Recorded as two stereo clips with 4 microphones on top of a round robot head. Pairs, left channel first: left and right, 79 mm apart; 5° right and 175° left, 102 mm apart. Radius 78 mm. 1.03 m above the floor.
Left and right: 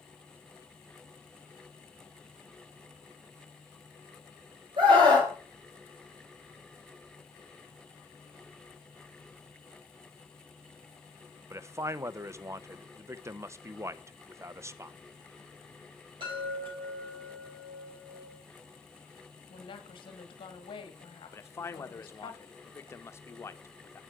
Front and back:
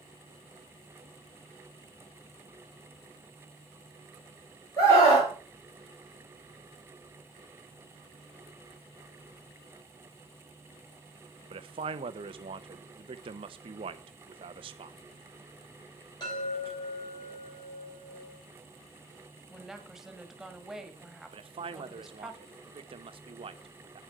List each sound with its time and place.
4.8 s a scream: 65° right, 4.5 m
11.5 s a man speaking: 145° right, 0.7 m
16.2 s a chime: 60° right, 6.5 m
19.5 s a woman speaking: 90° left, 1.7 m
21.3 s a man speaking: 145° left, 1.0 m